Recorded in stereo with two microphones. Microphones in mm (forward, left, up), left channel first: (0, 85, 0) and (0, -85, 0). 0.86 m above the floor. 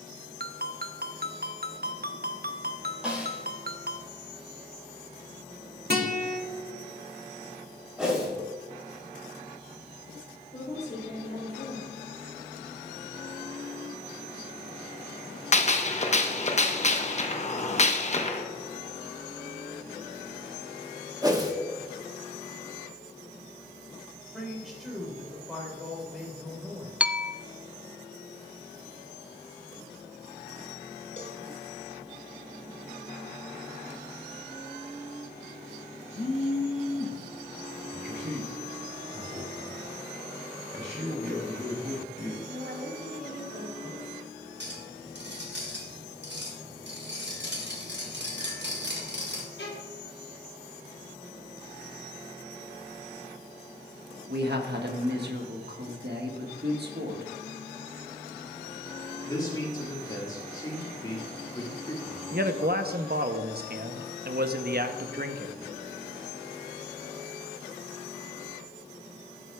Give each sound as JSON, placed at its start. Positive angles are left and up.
{"t": 0.4, "sound": "a ringtone", "side_deg": -60, "distance_m": 0.6}
{"t": 3.0, "sound": "a snare drum", "side_deg": -5, "distance_m": 2.5}
{"t": 5.9, "sound": "a guitar", "side_deg": -60, "distance_m": 2.5}
{"t": 8.0, "sound": "a whoosh", "side_deg": -5, "distance_m": 3.5}
{"t": 10.5, "sound": "a woman speaking", "side_deg": 45, "distance_m": 3.0}
{"t": 15.5, "sound": "a gunshot", "side_deg": 40, "distance_m": 0.9}
{"t": 21.2, "sound": "a whoosh", "side_deg": -20, "distance_m": 1.2}
{"t": 24.3, "sound": "a man speaking", "side_deg": 0, "distance_m": 4.0}
{"t": 27.0, "sound": "a bell", "side_deg": -10, "distance_m": 0.5}
{"t": 31.2, "sound": "a cowbell", "side_deg": 40, "distance_m": 1.5}
{"t": 36.1, "sound": "a phone buzzing", "side_deg": 30, "distance_m": 1.3}
{"t": 37.9, "sound": "a man speaking", "side_deg": -80, "distance_m": 3.5}
{"t": 42.5, "sound": "a woman speaking", "side_deg": -75, "distance_m": 3.0}
{"t": 44.6, "sound": "a clink", "side_deg": -85, "distance_m": 2.0}
{"t": 49.6, "sound": "a violin", "side_deg": 75, "distance_m": 1.4}
{"t": 54.3, "sound": "a man speaking", "side_deg": -70, "distance_m": 1.3}
{"t": 59.2, "sound": "a man speaking", "side_deg": 20, "distance_m": 1.8}
{"t": 62.3, "sound": "a man speaking", "side_deg": -60, "distance_m": 0.7}